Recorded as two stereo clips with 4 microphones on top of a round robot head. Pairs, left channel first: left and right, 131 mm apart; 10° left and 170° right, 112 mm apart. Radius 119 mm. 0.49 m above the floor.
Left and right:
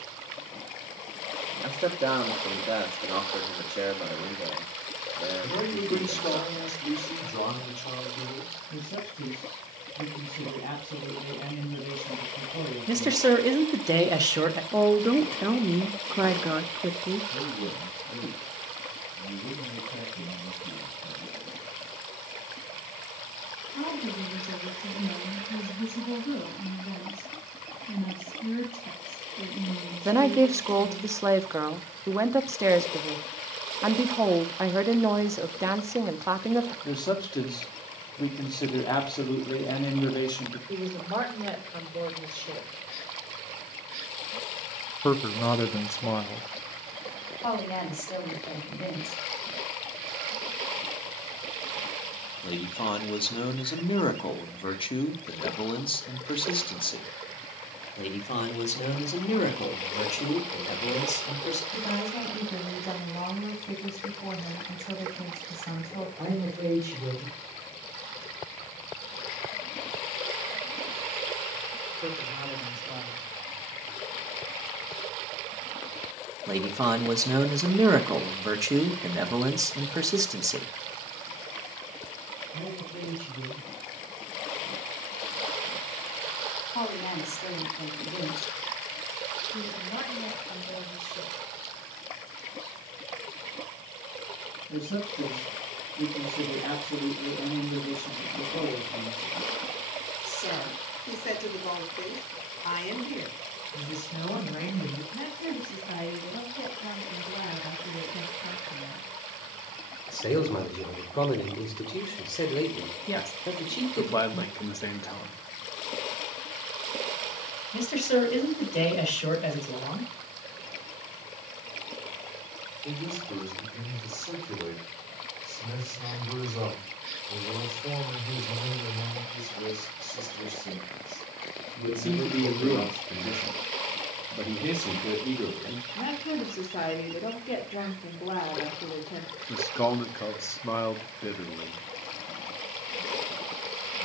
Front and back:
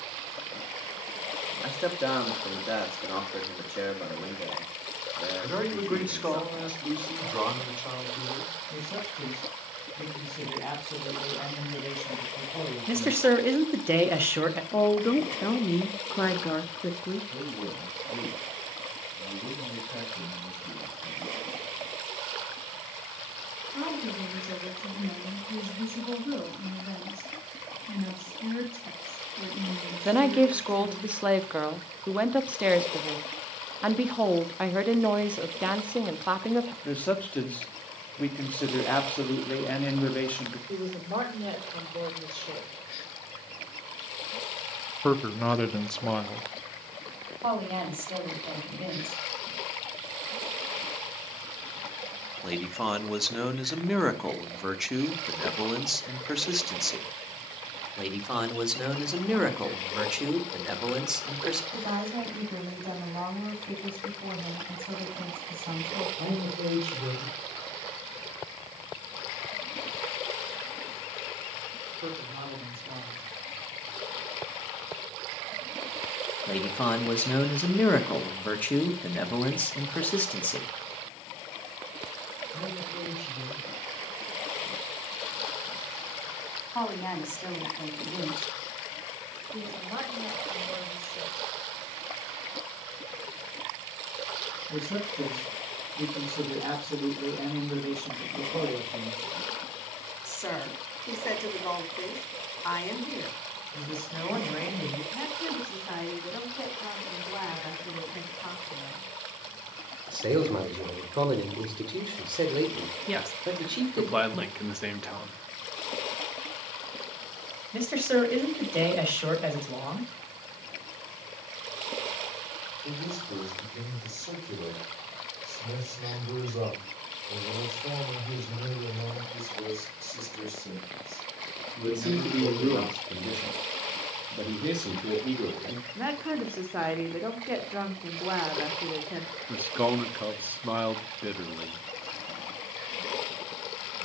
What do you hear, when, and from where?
1.6 s a man speaking: 105° right, 1.3 m
5.4 s a man speaking: 115° left, 2 m
8.7 s a man speaking: 95° left, 4 m
12.9 s a man speaking: 120° right, 1.0 m
14.7 s a woman speaking: 35° right, 0.7 m
17.3 s a man speaking: 115° left, 5 m
23.7 s a woman speaking: 120° left, 4 m
30.1 s a woman speaking: 110° right, 0.8 m
36.8 s a man speaking: 75° left, 1.4 m
40.7 s a woman speaking: 140° right, 2.5 m
45.0 s a man speaking: 85° left, 0.7 m
47.4 s a woman speaking: 155° left, 3 m
52.4 s a man speaking: 105° left, 1.1 m
58.0 s a man speaking: 105° left, 1.4 m
61.7 s a woman speaking: 155° left, 4 m
66.2 s a man speaking: 155° right, 1.8 m
72.0 s a man speaking: 145° right, 2.5 m
76.5 s a man speaking: 55° right, 0.9 m
82.5 s a man speaking: 105° left, 5 m
86.8 s a woman speaking: 80° left, 2 m
89.5 s a woman speaking: 125° left, 3.5 m
94.7 s a man speaking: 130° left, 4.5 m
100.2 s a woman speaking: 75° left, 1.9 m
103.7 s a woman speaking: 90° left, 2.5 m
105.1 s a woman speaking: 105° left, 5 m
110.1 s a man speaking: 150° left, 2 m
113.1 s a woman speaking: 110° left, 1.2 m
117.7 s a man speaking: 120° left, 3 m
122.8 s a man speaking: 160° right, 2.5 m
129.3 s a man speaking: 125° left, 5 m
131.9 s a man speaking: 160° right, 1.4 m
135.9 s a woman speaking: 120° left, 1.4 m
139.5 s a man speaking: 135° left, 0.9 m